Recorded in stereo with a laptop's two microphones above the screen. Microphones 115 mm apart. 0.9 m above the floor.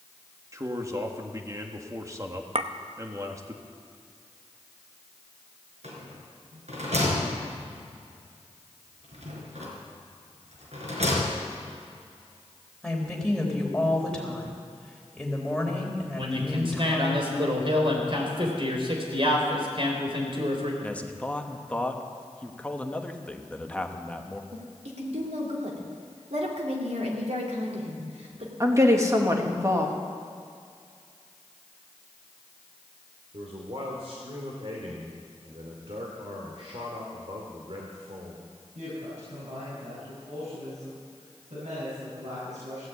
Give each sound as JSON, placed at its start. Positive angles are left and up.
{"t": 0.5, "sound": "a man speaking", "side_deg": -30, "distance_m": 1.7}
{"t": 2.5, "sound": "a clink", "side_deg": -60, "distance_m": 0.7}
{"t": 5.8, "sound": "a rattle", "side_deg": -70, "distance_m": 3.5}
{"t": 12.8, "sound": "a woman speaking", "side_deg": 5, "distance_m": 4.0}
{"t": 16.2, "sound": "a man speaking", "side_deg": -50, "distance_m": 4.0}
{"t": 20.8, "sound": "a man speaking", "side_deg": 10, "distance_m": 1.0}
{"t": 24.5, "sound": "a woman speaking", "side_deg": -70, "distance_m": 3.0}
{"t": 28.6, "sound": "a woman speaking", "side_deg": -25, "distance_m": 1.5}
{"t": 33.3, "sound": "a man speaking", "side_deg": -55, "distance_m": 2.5}
{"t": 38.8, "sound": "a woman speaking", "side_deg": -80, "distance_m": 6.5}